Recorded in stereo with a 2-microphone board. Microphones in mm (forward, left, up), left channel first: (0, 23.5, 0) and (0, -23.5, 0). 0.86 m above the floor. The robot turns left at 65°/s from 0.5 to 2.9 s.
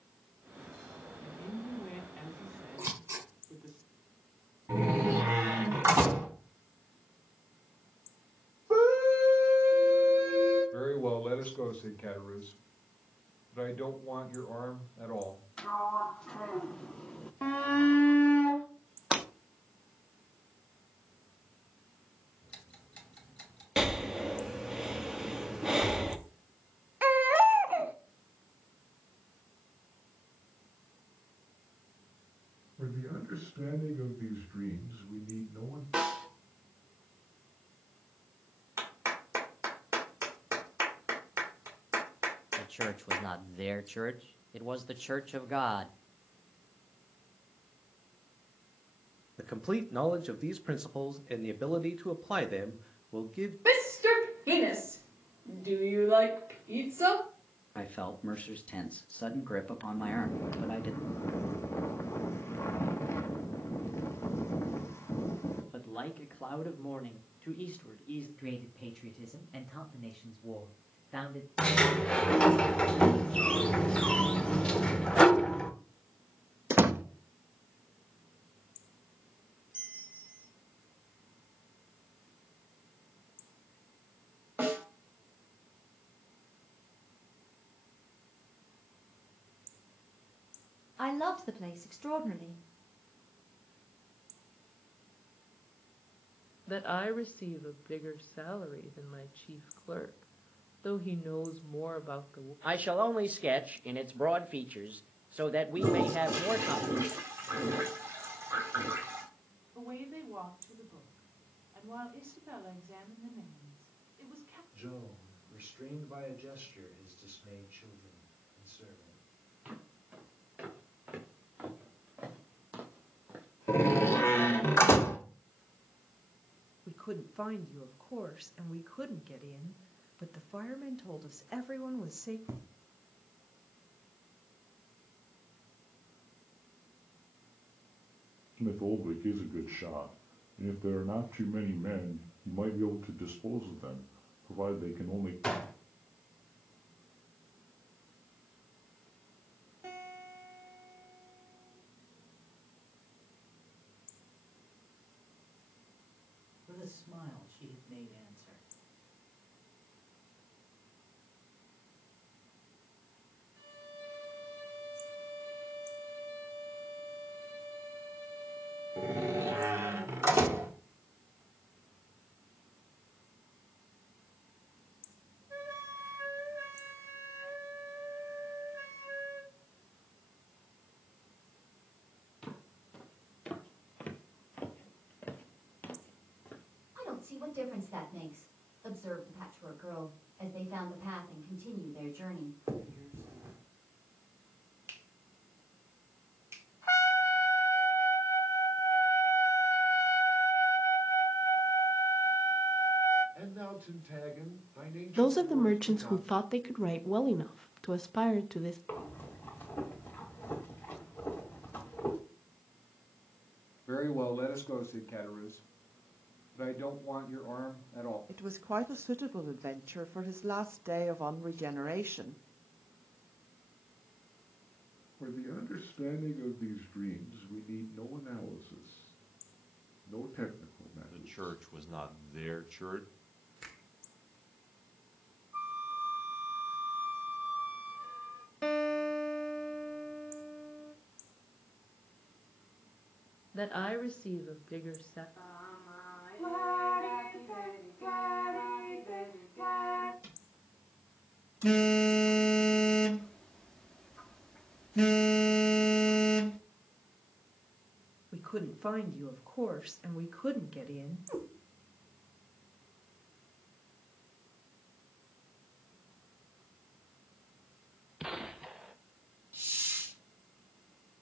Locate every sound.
1.2 s a woman speaking: 80° left, 1.8 m; by 3.8 s 30° right, 1.8 m
2.8 s scissors: 60° right (ahead or behind), 1.5 m; by 3.3 s 70° right (ahead or behind), 1.5 m
4.7 s a door slam: 70° right (ahead or behind), 4.5 m
8.7 s a scream: 70° right (ahead or behind), 2.5 m
10.7 s a man speaking: 30° left (ahead or behind), 1.4 m
15.6 s a sliding door: 20° left (ahead or behind), 0.6 m
17.4 s a shout: 35° left (ahead or behind), 1.8 m
19.1 s breaking glass: 25° right (ahead or behind), 0.9 m
22.4 s ticking: 25° left (ahead or behind), 2 m
23.8 s breathing: 10° right (ahead or behind), 0.7 m
27.0 s a baby crying: 40° right (ahead or behind), 0.6 m
32.8 s a man speaking: 70° right (ahead or behind), 4.5 m
35.9 s a snare drum: 20° right (ahead or behind), 1.8 m
38.8 s a clap: 75° right (ahead or behind), 2.5 m
42.6 s a man speaking: 5° right (ahead or behind), 0.6 m
49.4 s a man speaking: 15° right (ahead or behind), 0.7 m
53.6 s a shout: 70° right (ahead or behind), 2.5 m
57.8 s a man speaking: 30° left (ahead or behind), 0.8 m
60.0 s snoring: 70° left (ahead or behind), 0.8 m
65.7 s a man speaking: 30° left (ahead or behind), 1.1 m
68.4 s a man speaking: 5° left (ahead or behind), 1.3 m
71.6 s a sliding door: 20° left (ahead or behind), 0.7 m
76.7 s a door slam: 55° right (ahead or behind), 0.7 m
79.7 s a bell: 25° right (ahead or behind), 1.4 m
84.6 s a snare drum: 45° right (ahead or behind), 2.5 m
91.0 s a woman speaking: 5° left (ahead or behind), 0.8 m
96.7 s a woman speaking: 30° left (ahead or behind), 0.6 m
102.6 s a man speaking: 30° right (ahead or behind), 0.6 m
105.8 s a toilet flushing: 75° right (ahead or behind), 2.5 m
109.8 s a woman speaking: 55° right (ahead or behind), 2 m
114.7 s a man speaking: 45° right (ahead or behind), 4 m
119.7 s footsteps: 35° right (ahead or behind), 4.5 m; by 123.5 s 40° right (ahead or behind), 1.3 m
123.7 s a door slam: 65° left (ahead or behind), 1.7 m
126.9 s a woman speaking: 5° right (ahead or behind), 0.9 m
132.5 s an explosion: 85° right, 0.9 m
138.6 s a man speaking: 65° right (ahead or behind), 1.0 m
145.4 s a gunshot: 20° left (ahead or behind), 1.1 m
149.8 s a guitar: 65° right (ahead or behind), 2.5 m
156.7 s a man speaking: 45° right (ahead or behind), 3.5 m
163.6 s a violin: 65° right (ahead or behind), 3 m
169.0 s a door slam: 70° right (ahead or behind), 1.4 m
175.5 s a flute: 70° right (ahead or behind), 1.7 m
182.4 s footsteps: 15° left (ahead or behind), 1.8 m; by 186.6 s 35° left (ahead or behind), 1.2 m
186.9 s a woman speaking: 55° right (ahead or behind), 4.5 m
192.7 s a finger snap: 75° right (ahead or behind), 1.7 m
196.9 s a trumpet: 80° left, 0.8 m
203.3 s a man speaking: 40° right (ahead or behind), 2.5 m
205.2 s a woman speaking: 10° left (ahead or behind), 0.7 m
208.9 s breathing: 45° left (ahead or behind), 1.9 m
213.9 s a man speaking: 70° left (ahead or behind), 1.2 m
218.3 s a woman speaking: 60° right (ahead or behind), 0.6 m
225.2 s a man speaking: 45° left (ahead or behind), 1.0 m
231.1 s a man speaking: 10° right (ahead or behind), 0.8 m
233.6 s a finger snap: 5° left (ahead or behind), 1.7 m
235.5 s a flute: 45° right (ahead or behind), 1.0 m
238.6 s a guitar: 15° left (ahead or behind), 1.0 m
243.5 s a woman speaking: 25° left (ahead or behind), 0.9 m
245.4 s singing: 40° left (ahead or behind), 1.2 m
250.2 s a camera shutter: 60° right (ahead or behind), 3.5 m
251.6 s a phone buzzing: 15° left (ahead or behind), 0.5 m
258.3 s a woman speaking: 15° right (ahead or behind), 1.3 m
261.3 s a cat meowing: 60° right (ahead or behind), 1.4 m
268.2 s a gunshot: 10° right (ahead or behind), 0.7 m
269.5 s a hiss: 55° right (ahead or behind), 1.2 m